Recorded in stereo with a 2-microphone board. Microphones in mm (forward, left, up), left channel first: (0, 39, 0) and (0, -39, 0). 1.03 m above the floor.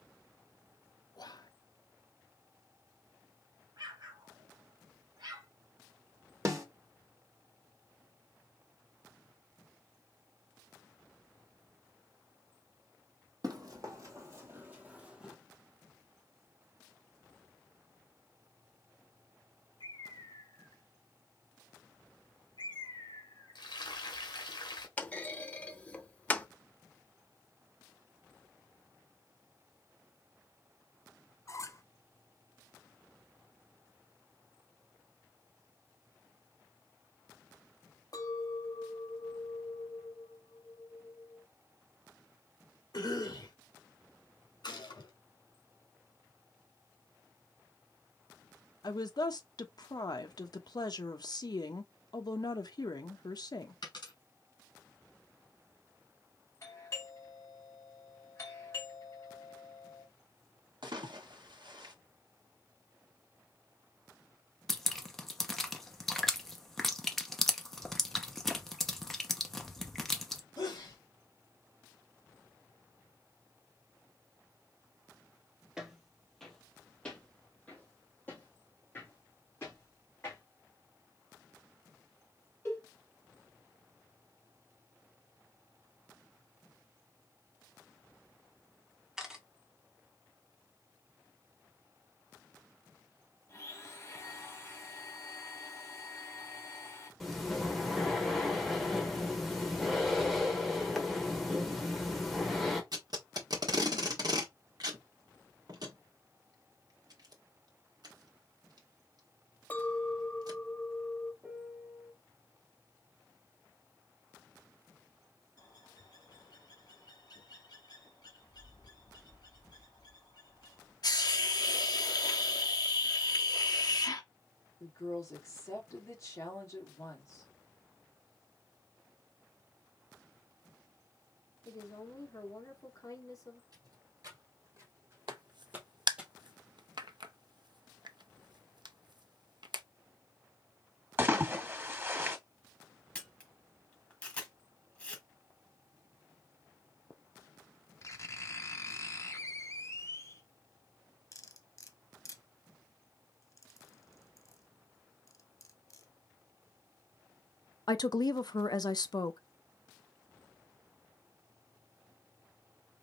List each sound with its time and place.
1.1 s whispering: 60° left (ahead or behind), 0.5 m
3.8 s an explosion: 60° right (ahead or behind), 1.9 m
6.5 s a snare drum: 45° right (ahead or behind), 1.2 m
13.4 s running footsteps: 55° right (ahead or behind), 2.0 m; by 15.4 s 10° right (ahead or behind), 1.9 m
19.8 s a bird: 75° left (ahead or behind), 1.4 m
23.6 s frying: 70° left (ahead or behind), 1.5 m
25.0 s a clunk: 20° left (ahead or behind), 0.7 m
31.5 s a squeak: 45° left (ahead or behind), 0.5 m
38.1 s a clink: 50° left (ahead or behind), 1.0 m
42.9 s a cough: 60° left (ahead or behind), 2.5 m
44.6 s a gunshot: 70° left (ahead or behind), 2 m
48.8 s a woman speaking: 60° left (ahead or behind), 0.9 m
53.8 s a dropped coin: 70° left (ahead or behind), 2.5 m
56.6 s a doorbell: 35° left (ahead or behind), 3 m
60.8 s a splash: 80° right, 1.1 m
64.7 s dripping: 5° left (ahead or behind), 0.8 m
70.6 s a sneeze: 70° left (ahead or behind), 2 m
75.8 s footsteps: 10° right (ahead or behind), 1.3 m; by 80.4 s 30° left (ahead or behind), 3.5 m
82.7 s a cowbell: 30° left (ahead or behind), 2.5 m
89.2 s a camera shutter: 10° right (ahead or behind), 1.4 m
93.5 s a blender: 35° left (ahead or behind), 1.3 m
97.2 s breathing: centre (ahead or behind), 1.2 m
102.9 s tape being pulled: 60° right (ahead or behind), 1.4 m
109.7 s a clink: 20° left (ahead or behind), 0.7 m
111.4 s a piano: 5° right (ahead or behind), 1.2 m
115.6 s a bird: 60° left (ahead or behind), 3 m
121.0 s a hiss: 60° left (ahead or behind), 0.8 m
124.8 s a woman speaking: 40° left (ahead or behind), 1.9 m
131.7 s a woman speaking: 45° left (ahead or behind), 1.5 m
133.7 s footsteps: 55° right (ahead or behind), 2.5 m; by 136.3 s 15° right (ahead or behind), 1.9 m
135.3 s a crack: 75° right (ahead or behind), 0.5 m
141.2 s a splash: 30° right (ahead or behind), 1.4 m
143.2 s a camera shutter: 15° left (ahead or behind), 1.5 m
145.5 s writing: 40° left (ahead or behind), 0.7 m
151.3 s cutlery clinking: 45° left (ahead or behind), 0.8 m
157.9 s a woman speaking: 60° left (ahead or behind), 0.5 m